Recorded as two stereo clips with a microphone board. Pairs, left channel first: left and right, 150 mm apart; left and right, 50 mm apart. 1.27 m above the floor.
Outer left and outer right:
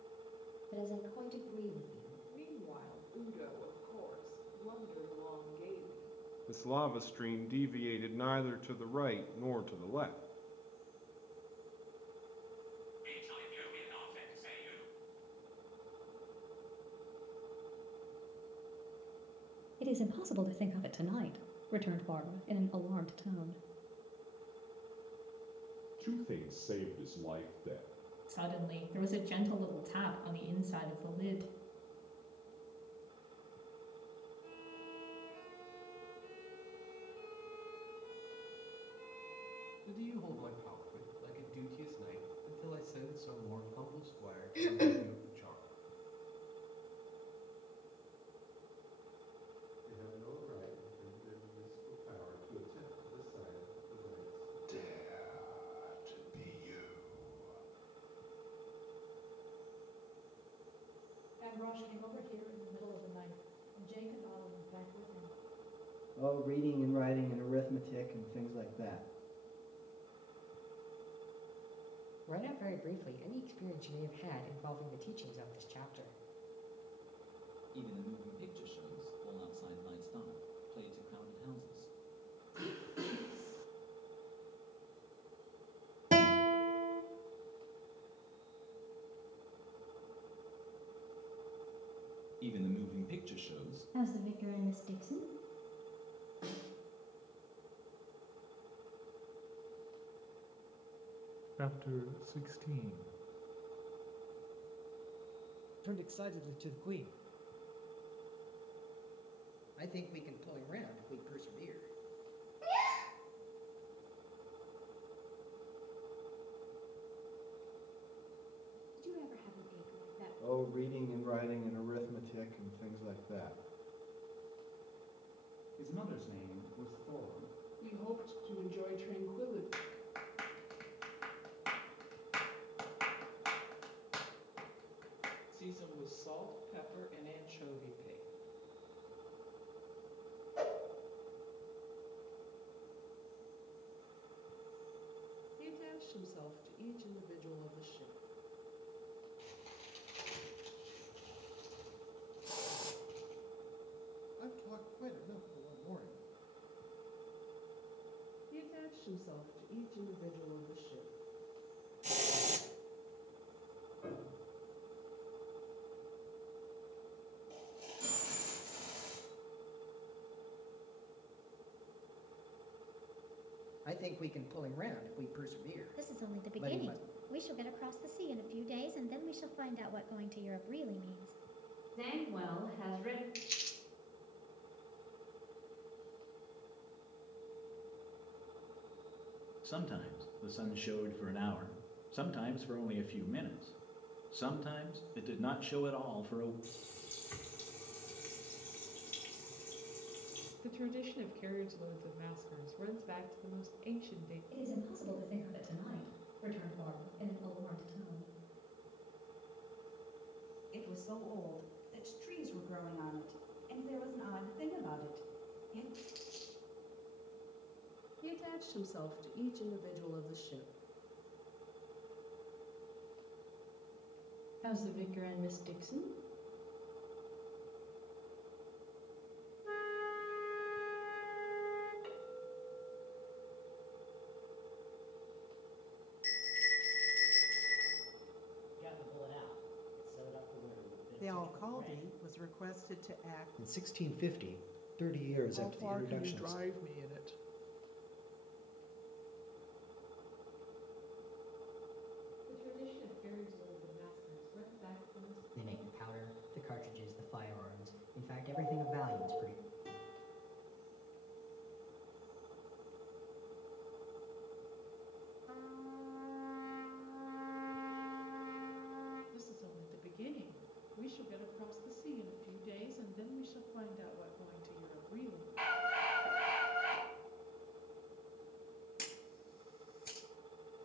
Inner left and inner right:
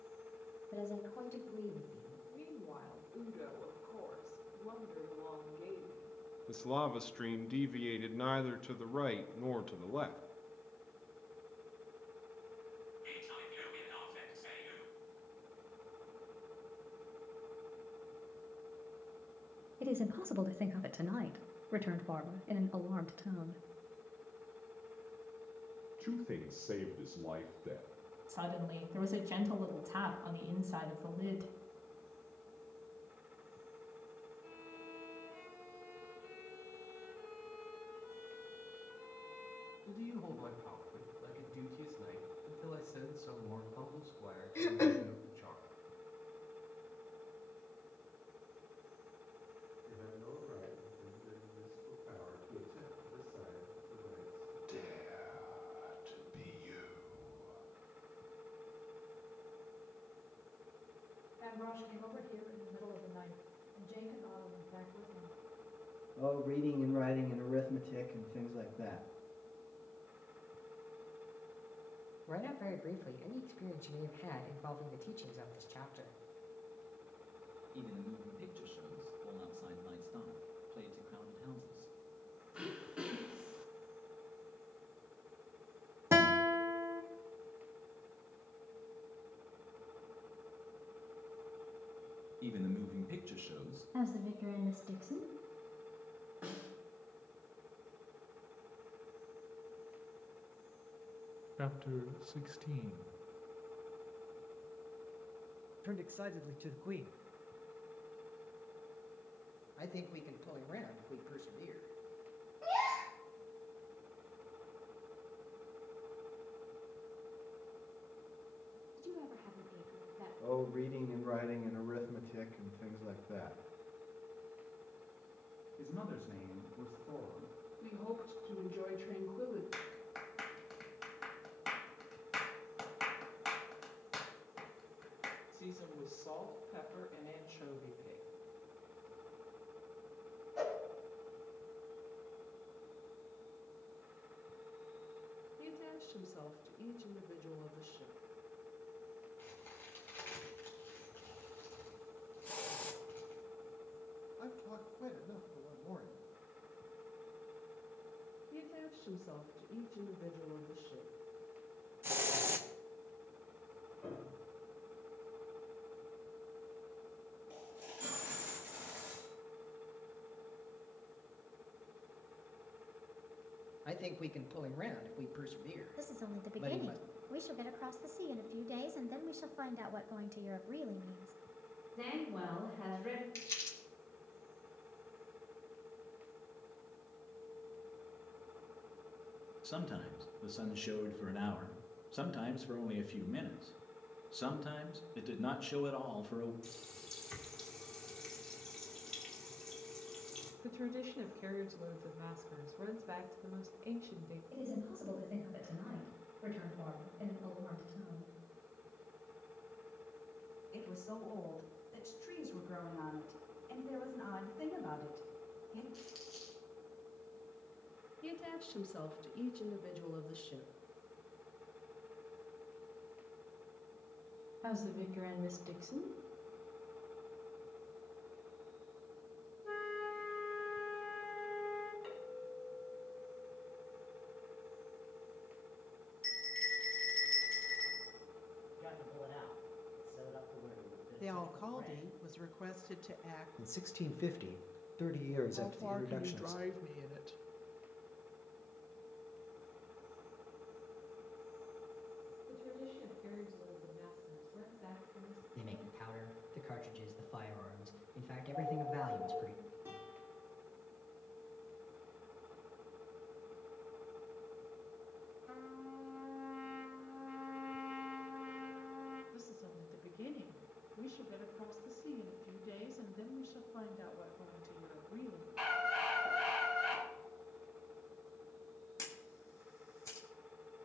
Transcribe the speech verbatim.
But as I quite agree with you. Meanwhile, Udo, of course, blundered along gaily. This lava stream deviated neither to the right nor to the left. It is impossible to think of it tonight, returned Barbara in an alarmed tone. Two things saved his life then. Suddenly, there was a gentle little tap on the inside of the lid. Do you hold my palfrey like a duteous knight until I send some more humble squire to remind you of the charm? You have no right in this mystical power to attempt to decide the rights. Dare to be you. Ambrosch came over here in the middle of the night, and Jake and Otto went back with him. Oh, reading and writing and arithmetic and things like that. Write out very briefly any experience you may have had involving the teachings of this chapter. Even the moving picture shows, all outside lights dark, play to crowded houses. Even the moving picture shows. As the Vicar and Miss Dixon. Chapter sixteen. Turned excitedly to the Queen. I think we can pull him around if we persevere. Did you ever have a paper like that? Oh, reading and writing and arithmetic and things like that. His mother's name was Thorn. We hoped to enjoy tranquility. Seasoned with salt, pepper, and anchovy cake. He attached himself to each individual of the ship. I've talked quite enough for one morning. He attached himself to each individual of the ship. I think we can pull him round if we persevere. This is only the beginning. We shall get across the sea in a few days, and then we shall find out what going to Europe really means. Zangwell has read... Sometimes the sun showed for an hour, sometimes for only a few minutes. Sometimes it did not show at all for a... The tradition of carriage loads of maskers runs back to the most ancient days. It is impossible to think of it tonight, returned Barbara in an alarmed tone. It was so old that trees were growing on it, and there was an odd thing about it. It... He attached himself to each individual of the ship. As the Vicar and Miss Dixon? The Alcalde was requested to act in sixteen fifty, thirty years after the introduction. How far can you drive me in it? The tradition of carriage loads of maskers runs back from the beginning. The powder, the cartridges, the firearms. In fact, everything of value was pretty. This is only the beginning. We shall get across the sea in a few days, and then we shall find out what going to Europe really means.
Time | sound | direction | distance
0.7 | a woman speaking | 55° left (ahead or behind) | 1.9 m
2.3 | a woman speaking | 65° left (ahead or behind) | 2 m
6.5 | a man speaking | 15° left (ahead or behind) | 0.7 m
13.0 | whispering | 10° left (ahead or behind) | 6.5 m
19.8 | a woman speaking | 40° right (ahead or behind) | 0.8 m
26.0 | a man speaking | 35° right (ahead or behind) | 0.8 m
28.3 | a woman speaking | 80° right | 1.7 m
34.4 | a violin | 25° right (ahead or behind) | 3.5 m
39.9 | a man speaking | 80° left | 2.5 m
44.5 | throat clearing | 55° left (ahead or behind) | 0.8 m
49.9 | a man speaking | 30° right (ahead or behind) | 2.5 m
54.7 | whispering | 20° right (ahead or behind) | 4 m
61.4 | a woman speaking | 70° left (ahead or behind) | 3.5 m
66.2 | a man speaking | 40° left (ahead or behind) | 1.7 m
72.3 | a man speaking | 50° left (ahead or behind) | 1.2 m
77.7 | a man speaking | 30° right (ahead or behind) | 1.4 m
82.5 | throat clearing | 20° right (ahead or behind) | 1.0 m
86.1 | a guitar | 55° right (ahead or behind) | 1.1 m
92.4 | a man speaking | 50° right (ahead or behind) | 1.2 m
93.9 | a woman speaking | 50° right (ahead or behind) | 1.1 m
96.4 | a snare drum | 30° right (ahead or behind) | 2.5 m
101.6 | a man speaking | 15° right (ahead or behind) | 0.7 m
105.8 | a man speaking | 35° right (ahead or behind) | 0.5 m
109.8 | a man speaking | 80° left | 1.2 m
112.6 | a gasp | 5° right (ahead or behind) | 6.5 m
119.0 | a woman speaking | 80° right | 1.2 m
120.4 | a man speaking | 40° left (ahead or behind) | 1.3 m
125.8 | a man speaking | 50° left (ahead or behind) | 1.8 m
127.8 | a woman speaking | 40° left (ahead or behind) | 2 m
129.7 | a clap | centre (ahead or behind) | 1.7 m
135.5 | a woman speaking | 75° left (ahead or behind) | 2.5 m
140.6 | a whoosh | 5° right (ahead or behind) | 3 m
145.6 | a woman speaking | 65° left (ahead or behind) | 1.4 m
149.4 | a crack | 45° left (ahead or behind) | 3.5 m
152.4 | a hiss | 30° left (ahead or behind) | 1.2 m
154.4 | a man speaking | 75° left (ahead or behind) | 1.3 m
158.5 | a woman speaking | 85° left | 0.9 m
162.0 | a hiss | 50° right (ahead or behind) | 0.8 m
164.0 | a piano | 10° left (ahead or behind) | 5 m
167.5 | a dropped coin | 25° right (ahead or behind) | 4.5 m
173.8 | a man speaking | 20° left (ahead or behind) | 1.3 m
176.0 | a woman speaking | 60° right (ahead or behind) | 0.7 m
182.0 | a woman speaking | centre (ahead or behind) | 3 m
183.3 | crumpling | 75° left (ahead or behind) | 2 m
189.6 | a man speaking | 10° left (ahead or behind) | 1.4 m
196.6 | a running tap | 15° left (ahead or behind) | 1.8 m
200.6 | a woman speaking | 65° right (ahead or behind) | 1.2 m
204.5 | a woman speaking | 40° right (ahead or behind) | 6 m
210.7 | a woman speaking | 65° left (ahead or behind) | 4 m
215.9 | crumpling | centre (ahead or behind) | 4.5 m
218.2 | a woman speaking | 20° left (ahead or behind) | 1.3 m
224.6 | a woman speaking | 70° right (ahead or behind) | 1.2 m
229.6 | a flute | 5° left (ahead or behind) | 1.3 m
232.0 | a clink | centre (ahead or behind) | 5.5 m
236.2 | a bell | 10° left (ahead or behind) | 6.5 m
238.8 | a man speaking | 55° left (ahead or behind) | 4.5 m
241.2 | a woman speaking | 15° left (ahead or behind) | 0.9 m
243.6 | a man speaking | 65° left (ahead or behind) | 0.9 m
245.5 | a woman speaking | 5° right (ahead or behind) | 0.7 m
252.5 | a woman speaking | centre (ahead or behind) | 4 m
255.6 | a man speaking | 20° left (ahead or behind) | 2 m
258.5 | a phone ringing | 5° right (ahead or behind) | 6.5 m
259.9 | a guitar | 40° right (ahead or behind) | 2.5 m
265.5 | a trumpet | 25° right (ahead or behind) | 1.3 m
269.3 | a woman speaking | 80° left | 1.8 m
275.6 | a scream | 10° right (ahead or behind) | 6 m
279.0 | a camera shutter | 80° left | 1.6 m